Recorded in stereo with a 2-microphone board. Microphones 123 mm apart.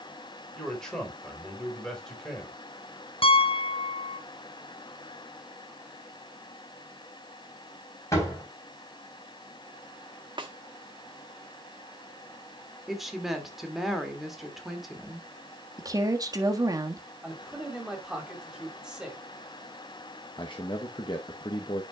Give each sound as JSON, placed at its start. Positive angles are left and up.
{"t": 0.6, "sound": "a man speaking", "side_deg": 5, "distance_m": 4.0}
{"t": 3.2, "sound": "a piano", "side_deg": 50, "distance_m": 0.8}
{"t": 8.1, "sound": "a door slam", "side_deg": 25, "distance_m": 5.0}
{"t": 10.4, "sound": "a snare drum", "side_deg": -40, "distance_m": 1.3}
{"t": 12.9, "sound": "a woman speaking", "side_deg": 0, "distance_m": 2.0}
{"t": 15.8, "sound": "a woman speaking", "side_deg": -30, "distance_m": 1.5}
{"t": 17.2, "sound": "a man speaking", "side_deg": -5, "distance_m": 3.0}
{"t": 20.4, "sound": "a man speaking", "side_deg": 40, "distance_m": 0.8}